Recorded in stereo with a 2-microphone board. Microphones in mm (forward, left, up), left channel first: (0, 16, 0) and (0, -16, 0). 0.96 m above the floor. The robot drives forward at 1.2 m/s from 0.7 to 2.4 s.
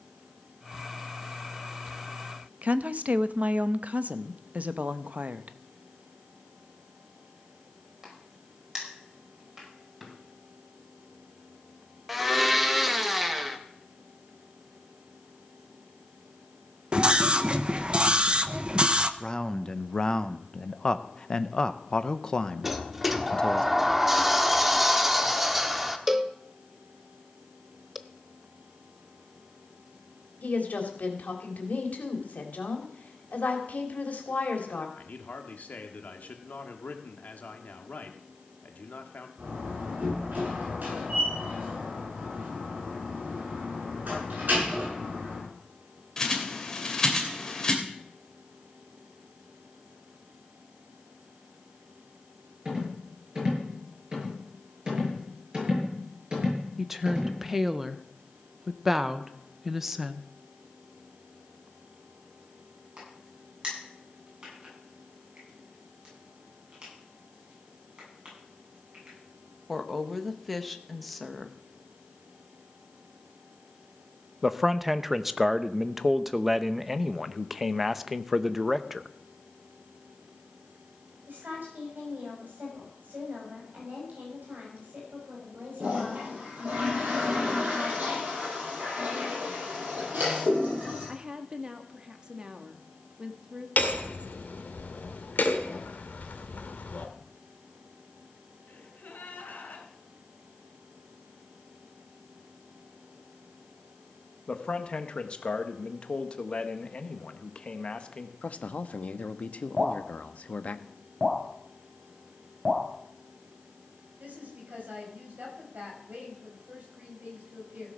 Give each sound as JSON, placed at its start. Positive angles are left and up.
{"t": 2.6, "sound": "a woman speaking", "side_deg": -50, "distance_m": 0.7}
{"t": 8.0, "sound": "a crack", "side_deg": -20, "distance_m": 5.5}
{"t": 10.0, "sound": "a drawer", "side_deg": -10, "distance_m": 4.5}
{"t": 12.1, "sound": "a blender", "side_deg": -5, "distance_m": 1.2}
{"t": 16.9, "sound": "a scream", "side_deg": -35, "distance_m": 0.8}
{"t": 19.2, "sound": "a man speaking", "side_deg": 20, "distance_m": 0.7}
{"t": 22.6, "sound": "a sliding door", "side_deg": -5, "distance_m": 1.0}
{"t": 26.1, "sound": "a cowbell", "side_deg": -10, "distance_m": 0.9}
{"t": 30.4, "sound": "a woman speaking", "side_deg": 60, "distance_m": 3.0}
{"t": 35.0, "sound": "a man speaking", "side_deg": 60, "distance_m": 1.9}
{"t": 39.4, "sound": "a door slam", "side_deg": -65, "distance_m": 8.5}
{"t": 46.2, "sound": "a bird", "side_deg": 20, "distance_m": 2.5}
{"t": 52.6, "sound": "a rattle", "side_deg": -30, "distance_m": 6.5}
{"t": 56.8, "sound": "a woman speaking", "side_deg": -10, "distance_m": 0.8}
{"t": 63.0, "sound": "a crack", "side_deg": -35, "distance_m": 8.5}
{"t": 69.7, "sound": "a woman speaking", "side_deg": 0, "distance_m": 1.1}
{"t": 74.4, "sound": "a man speaking", "side_deg": -10, "distance_m": 0.7}
{"t": 81.3, "sound": "a woman speaking", "side_deg": -75, "distance_m": 6.0}
{"t": 85.8, "sound": "a toilet flushing", "side_deg": -60, "distance_m": 8.5}
{"t": 91.1, "sound": "a woman speaking", "side_deg": -25, "distance_m": 1.5}
{"t": 93.8, "sound": "hammering", "side_deg": 70, "distance_m": 2.0}
{"t": 98.7, "sound": "a gasp", "side_deg": 65, "distance_m": 4.0}
{"t": 104.5, "sound": "a man speaking", "side_deg": 35, "distance_m": 1.4}
{"t": 108.4, "sound": "a man speaking", "side_deg": 50, "distance_m": 1.0}
{"t": 109.8, "sound": "dripping", "side_deg": -30, "distance_m": 5.5}
{"t": 114.2, "sound": "a woman speaking", "side_deg": -60, "distance_m": 5.0}